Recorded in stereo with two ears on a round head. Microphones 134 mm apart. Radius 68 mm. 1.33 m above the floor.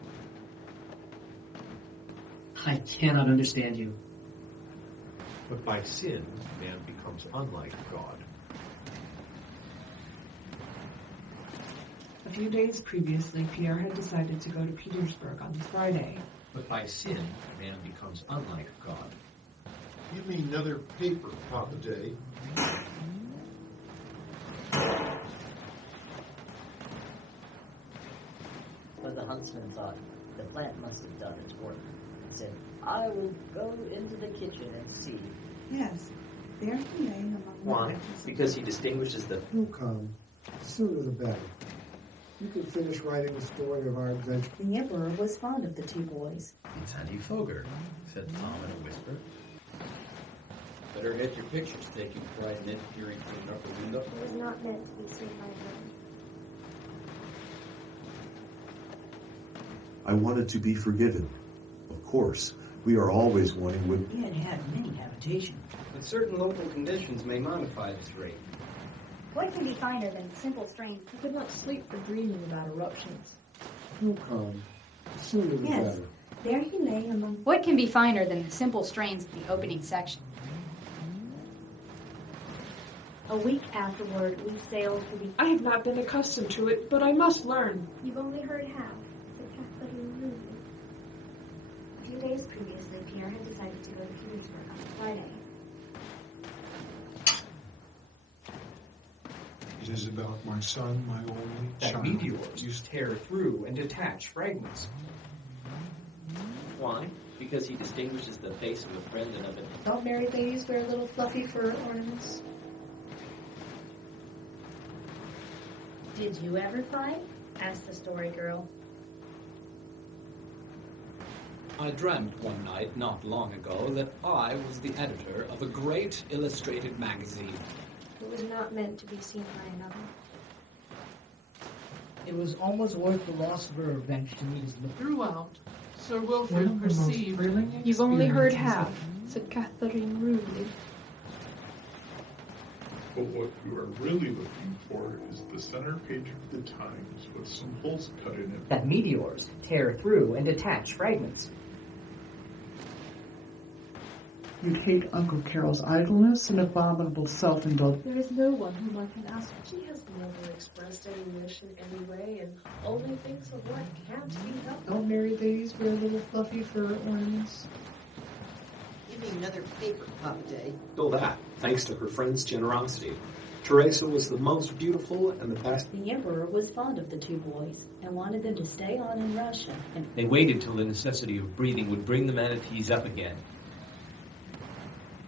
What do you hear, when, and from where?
2.5 s a man speaking: 75° left (ahead or behind), 1.4 m
5.5 s a man speaking: 65° left (ahead or behind), 0.9 m
12.2 s a woman speaking: 75° left (ahead or behind), 1.2 m
16.5 s a man speaking: 70° left (ahead or behind), 1.7 m
20.1 s a man speaking: 15° left (ahead or behind), 0.8 m
22.6 s a gunshot: 20° left (ahead or behind), 1.6 m
29.0 s a man speaking: 10° left (ahead or behind), 0.8 m
35.7 s a woman speaking: 70° left (ahead or behind), 0.9 m
37.6 s a man speaking: 25° left (ahead or behind), 0.9 m
39.5 s a man speaking: 25° right (ahead or behind), 0.6 m
44.6 s a woman speaking: 20° left (ahead or behind), 0.9 m
46.8 s a man speaking: 65° left (ahead or behind), 0.5 m
51.0 s a man speaking: 50° right (ahead or behind), 0.6 m
54.1 s a woman speaking: 15° left (ahead or behind), 1.1 m
60.0 s a man speaking: 25° right (ahead or behind), 0.6 m
64.1 s a man speaking: 35° left (ahead or behind), 0.9 m
65.9 s a man speaking: 10° left (ahead or behind), 1.1 m
69.3 s a woman speaking: 15° left (ahead or behind), 1.2 m
71.1 s a woman speaking: 70° left (ahead or behind), 1.5 m
74.0 s a man speaking: 40° right (ahead or behind), 0.5 m
75.6 s a woman speaking: 80° left, 1.5 m
77.5 s a woman speaking: centre (ahead or behind), 0.7 m
83.3 s a woman speaking: centre (ahead or behind), 0.8 m
85.4 s a woman speaking: 45° left (ahead or behind), 0.8 m
88.0 s a woman speaking: 10° right (ahead or behind), 0.9 m
92.0 s a woman speaking: 30° left (ahead or behind), 1.1 m
97.3 s sawing: 50° left (ahead or behind), 1.4 m
99.8 s a man speaking: 50° left (ahead or behind), 1.0 m
101.8 s a man speaking: 75° left (ahead or behind), 1.3 m
106.8 s a man speaking: 50° left (ahead or behind), 1.1 m
109.8 s a woman speaking: 60° left (ahead or behind), 1.0 m
116.2 s a woman speaking: 70° left (ahead or behind), 0.9 m
121.8 s a man speaking: 50° right (ahead or behind), 0.5 m
128.2 s a woman speaking: 40° left (ahead or behind), 0.9 m
132.3 s a man speaking: 65° left (ahead or behind), 0.5 m
135.0 s a woman speaking: centre (ahead or behind), 0.9 m
136.5 s a woman speaking: 70° left (ahead or behind), 1.8 m
137.8 s a woman speaking: centre (ahead or behind), 0.7 m
143.2 s a man speaking: 60° left (ahead or behind), 1.5 m
148.7 s a man speaking: 10° left (ahead or behind), 1.1 m
154.6 s a woman speaking: 20° left (ahead or behind), 0.5 m
158.1 s a woman speaking: 25° left (ahead or behind), 0.5 m
159.6 s a woman speaking: 70° left (ahead or behind), 1.5 m
164.9 s a woman speaking: 80° left, 1.7 m
169.1 s a man speaking: 5° right (ahead or behind), 0.6 m
171.0 s a man speaking: 5° right (ahead or behind), 1.0 m
175.9 s a woman speaking: 40° left (ahead or behind), 1.1 m
180.2 s a man speaking: 40° left (ahead or behind), 0.7 m